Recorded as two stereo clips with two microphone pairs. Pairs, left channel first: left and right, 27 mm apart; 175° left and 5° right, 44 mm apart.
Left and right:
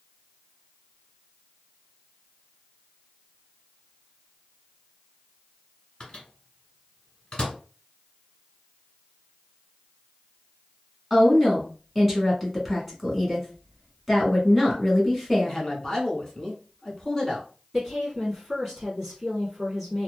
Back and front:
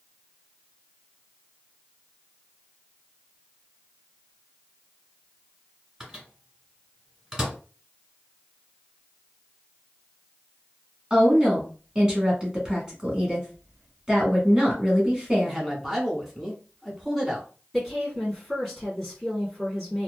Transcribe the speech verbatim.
Oh no, interrupted the practical Edith. That would not really be I fair. had my Bible with me. I pulled it out. The caveman first had this feeling for his mate.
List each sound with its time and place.
6.0 s a microwave: 65° left, 1.3 m
11.1 s a woman speaking: 5° right, 1.3 m
15.4 s a man speaking: 90° left, 1.1 m
17.7 s a woman speaking: 105° right, 1.7 m